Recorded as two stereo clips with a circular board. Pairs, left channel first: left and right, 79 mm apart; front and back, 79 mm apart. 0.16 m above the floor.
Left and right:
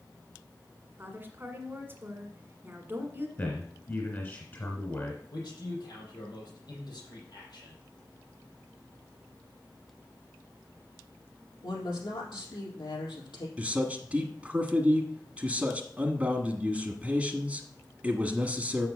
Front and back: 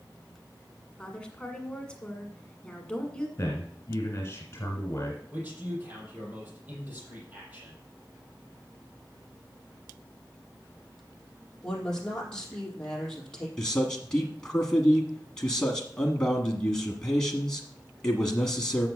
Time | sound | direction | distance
1.0 | a woman speaking | 65° right | 1.7 m
3.4 | a man speaking | 35° left | 2 m
5.3 | a man speaking | 115° left | 6 m
11.6 | a woman speaking | 80° left | 4 m
13.6 | a man speaking | 60° right | 1.3 m